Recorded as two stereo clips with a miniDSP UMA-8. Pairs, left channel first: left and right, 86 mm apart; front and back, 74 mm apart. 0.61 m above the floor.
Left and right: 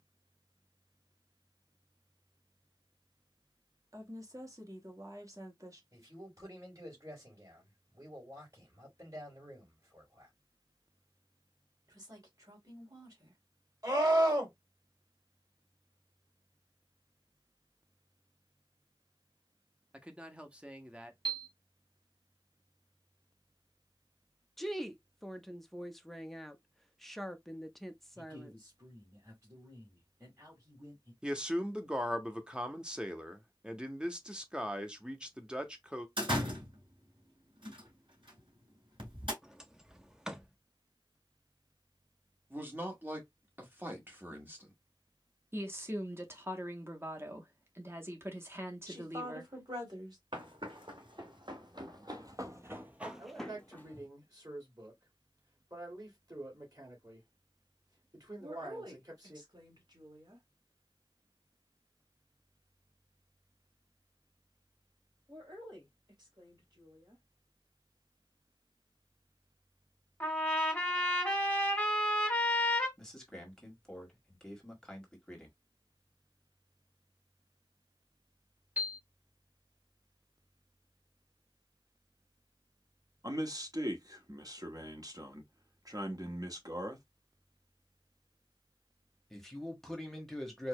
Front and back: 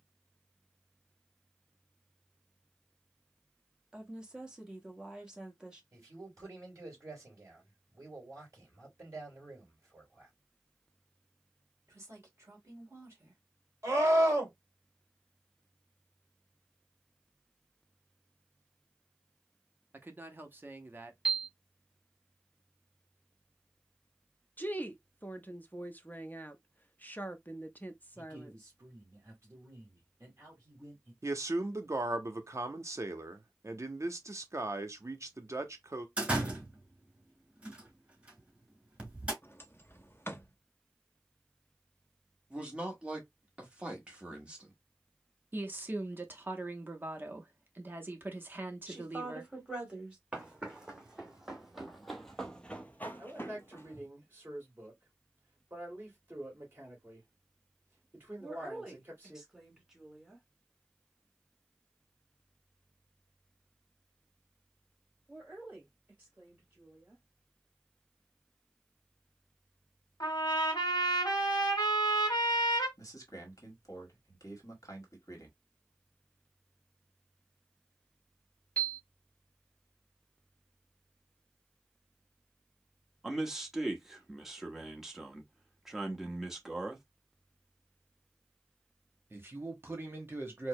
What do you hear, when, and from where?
3.9 s a woman speaking: 105° right, 1.1 m
5.9 s a man speaking: 140° right, 3 m
11.9 s a woman speaking: 130° right, 2 m
13.8 s a scream: 130° right, 2 m
19.9 s a man speaking: 150° right, 0.7 m
21.2 s a piano: 100° right, 1.1 m
24.6 s a woman speaking: 5° left, 0.5 m
28.1 s a man speaking: 135° right, 1.8 m
31.2 s a man speaking: 165° right, 0.7 m
36.2 s a door slam: 110° right, 3 m
39.4 s a sliding door: 15° right, 0.5 m
42.5 s a man speaking: 125° right, 1.2 m
45.5 s a woman speaking: 130° right, 0.8 m
48.9 s a woman speaking: 110° right, 2.5 m
50.3 s footsteps: 105° right, 1.7 m; by 54.1 s 40° left, 0.8 m
53.2 s a man speaking: 125° right, 2 m
58.4 s a woman speaking: 100° right, 2 m
65.3 s a woman speaking: 115° right, 2 m
70.2 s a trumpet: 15° left, 1.5 m
73.0 s a man speaking: 10° left, 1.5 m
78.8 s a piano: 45° right, 1.0 m
83.2 s a man speaking: 95° right, 0.9 m
89.3 s a man speaking: 175° left, 1.1 m